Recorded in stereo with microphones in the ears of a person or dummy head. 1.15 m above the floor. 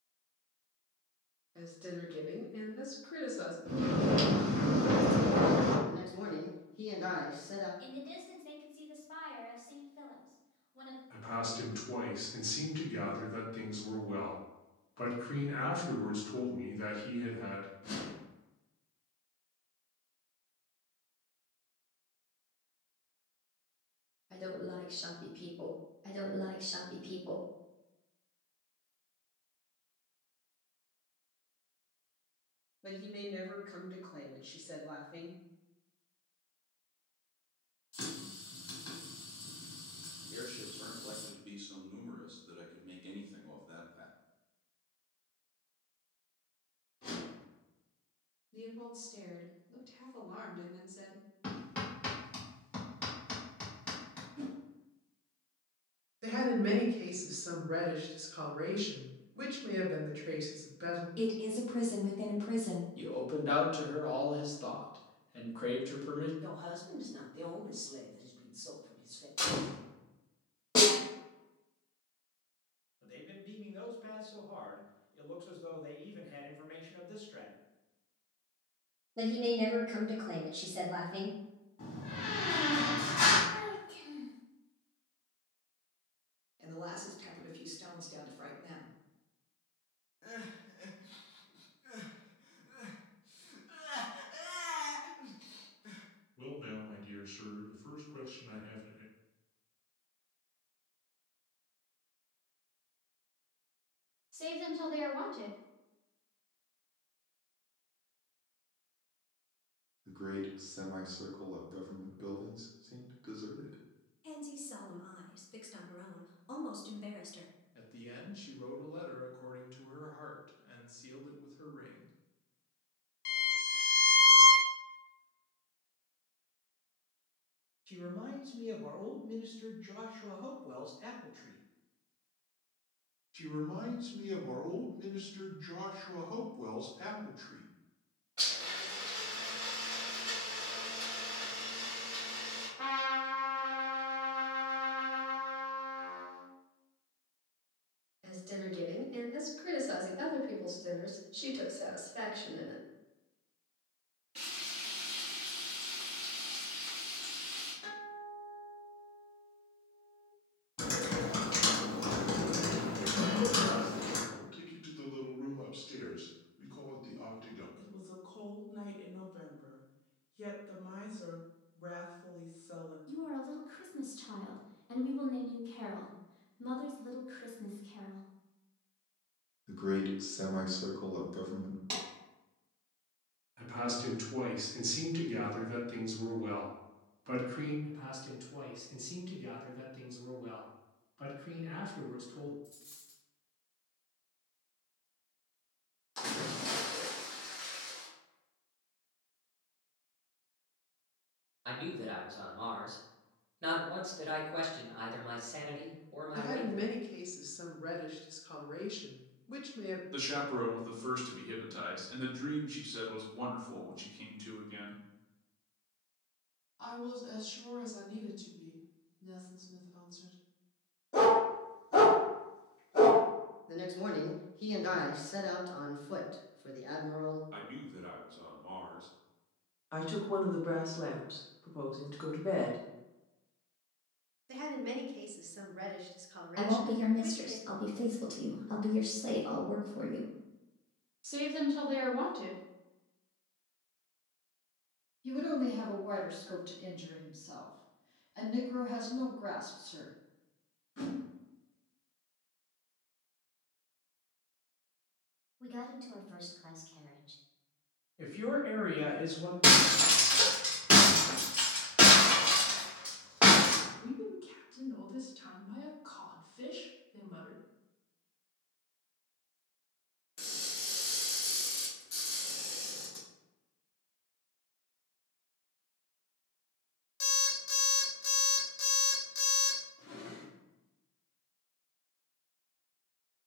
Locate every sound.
1.6 s a woman speaking: 20° right (ahead or behind), 0.6 m; by 3.5 s 60° left (ahead or behind), 1.1 m
3.6 s snoring: 40° right (ahead or behind), 0.9 m
5.8 s a man speaking: 55° left (ahead or behind), 0.6 m
7.8 s a woman speaking: 45° left (ahead or behind), 1.3 m
11.1 s a man speaking: 50° left (ahead or behind), 0.8 m
17.8 s a whoosh: 80° left, 0.9 m
24.3 s a woman speaking: centre (ahead or behind), 0.8 m
26.0 s a woman speaking: 5° left (ahead or behind), 1.2 m
32.8 s a woman speaking: 10° left (ahead or behind), 0.7 m
37.9 s a running tap: 25° left (ahead or behind), 1.6 m
40.3 s a man speaking: 25° right (ahead or behind), 0.6 m
47.0 s a whoosh: 30° left (ahead or behind), 1.3 m
48.5 s a woman speaking: 35° left (ahead or behind), 1.4 m
51.4 s hammering: 10° left (ahead or behind), 1.1 m
54.4 s a whoosh: 40° right (ahead or behind), 0.8 m
56.2 s a woman speaking: 50° right (ahead or behind), 0.8 m
61.2 s a woman speaking: 40° left (ahead or behind), 0.9 m
63.0 s a man speaking: 35° left (ahead or behind), 0.7 m
66.4 s a woman speaking: 30° right (ahead or behind), 1.0 m
69.4 s a gunshot: 15° left (ahead or behind), 1.2 m
70.8 s a snare drum: 25° left (ahead or behind), 0.9 m
73.0 s a man speaking: 60° left (ahead or behind), 1.0 m
79.2 s a woman speaking: 20° right (ahead or behind), 0.5 m
81.8 s a door slam: 55° left (ahead or behind), 1.4 m
83.5 s a child speaking: 25° left (ahead or behind), 1.0 m
86.6 s a woman speaking: 30° right (ahead or behind), 0.9 m
90.2 s crying: 35° left (ahead or behind), 0.6 m
96.4 s a man speaking: 20° left (ahead or behind), 1.5 m
104.3 s a woman speaking: 25° right (ahead or behind), 1.0 m
110.0 s a man speaking: 20° right (ahead or behind), 0.6 m
114.2 s a woman speaking: 30° left (ahead or behind), 0.7 m
117.8 s a man speaking: 50° left (ahead or behind), 0.7 m
123.2 s a violin: 70° left (ahead or behind), 0.5 m
127.9 s a man speaking: 5° right (ahead or behind), 1.1 m
133.3 s a man speaking: 30° left (ahead or behind), 1.1 m
138.4 s a blender: 20° right (ahead or behind), 1.2 m
142.8 s a trumpet: 10° left (ahead or behind), 1.0 m
148.2 s a woman speaking: 30° right (ahead or behind), 1.3 m
154.3 s frying: 30° right (ahead or behind), 1.0 m
157.8 s a guitar: 35° left (ahead or behind), 0.9 m
160.8 s typing on a keyboard: 25° left (ahead or behind), 1.7 m
164.3 s a man speaking: 50° left (ahead or behind), 1.0 m
167.8 s a woman speaking: 60° left (ahead or behind), 0.9 m
173.1 s a woman speaking: 55° left (ahead or behind), 0.7 m
179.7 s a man speaking: 50° left (ahead or behind), 1.0 m
181.9 s a clap: 30° right (ahead or behind), 0.8 m
183.6 s a man speaking: 50° right (ahead or behind), 1.0 m
187.8 s a man speaking: 10° left (ahead or behind), 1.3 m
192.6 s a dropped coin: 10° right (ahead or behind), 1.2 m
196.2 s a splash: 10° left (ahead or behind), 0.7 m
201.7 s a man speaking: 30° right (ahead or behind), 1.2 m
206.3 s a woman speaking: 30° left (ahead or behind), 0.6 m
210.1 s a man speaking: 20° right (ahead or behind), 0.8 m
216.8 s a woman speaking: 25° left (ahead or behind), 1.6 m
221.1 s a dog barking: 25° left (ahead or behind), 1.1 m
223.7 s a man speaking: 70° left (ahead or behind), 0.8 m
227.5 s a man speaking: 50° right (ahead or behind), 0.9 m
229.9 s a woman speaking: 15° left (ahead or behind), 0.7 m
234.5 s a woman speaking: 60° right (ahead or behind), 0.5 m
236.6 s a woman speaking: 30° left (ahead or behind), 0.7 m
241.2 s a woman speaking: 20° right (ahead or behind), 0.6 m
245.2 s a woman speaking: 55° left (ahead or behind), 1.4 m
251.0 s a whoosh: 40° left (ahead or behind), 1.0 m
255.6 s a woman speaking: 5° left (ahead or behind), 0.7 m
258.2 s a woman speaking: 25° left (ahead or behind), 1.1 m
259.6 s breaking glass: 5° right (ahead or behind), 1.1 m
263.9 s a woman speaking: 30° left (ahead or behind), 1.4 m
270.4 s crushing: 40° left (ahead or behind), 0.9 m
277.2 s an alarm clock: 60° left (ahead or behind), 0.9 m
280.0 s a drawer: 60° left (ahead or behind), 0.8 m